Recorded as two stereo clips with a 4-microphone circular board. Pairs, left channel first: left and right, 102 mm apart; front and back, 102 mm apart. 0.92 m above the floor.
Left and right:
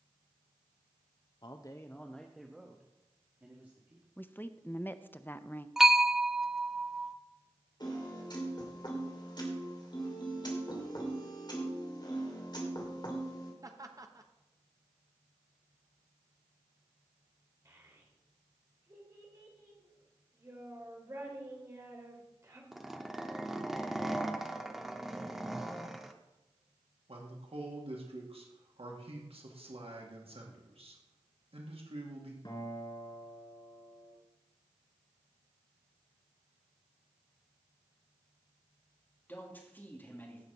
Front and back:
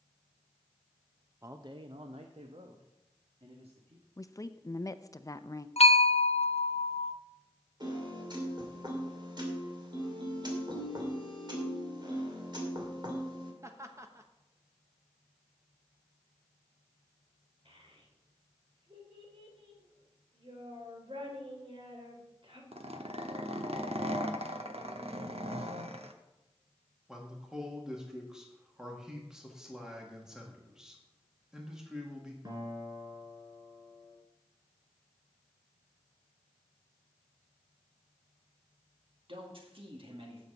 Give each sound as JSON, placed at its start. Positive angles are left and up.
{"t": 1.4, "sound": "a man speaking", "azimuth_deg": 120, "distance_m": 0.5}
{"t": 4.2, "sound": "a woman speaking", "azimuth_deg": 30, "distance_m": 0.5}
{"t": 5.8, "sound": "a bell", "azimuth_deg": -5, "distance_m": 0.6}
{"t": 7.8, "sound": "a piano", "azimuth_deg": 135, "distance_m": 2.5}
{"t": 13.6, "sound": "laughter", "azimuth_deg": -130, "distance_m": 1.1}
{"t": 17.6, "sound": "a child speaking", "azimuth_deg": -150, "distance_m": 3.0}
{"t": 22.7, "sound": "a zipper", "azimuth_deg": -175, "distance_m": 0.9}
{"t": 27.1, "sound": "a man speaking", "azimuth_deg": -95, "distance_m": 2.0}
{"t": 32.5, "sound": "a guitar", "azimuth_deg": 135, "distance_m": 3.0}
{"t": 39.3, "sound": "a man speaking", "azimuth_deg": 160, "distance_m": 2.0}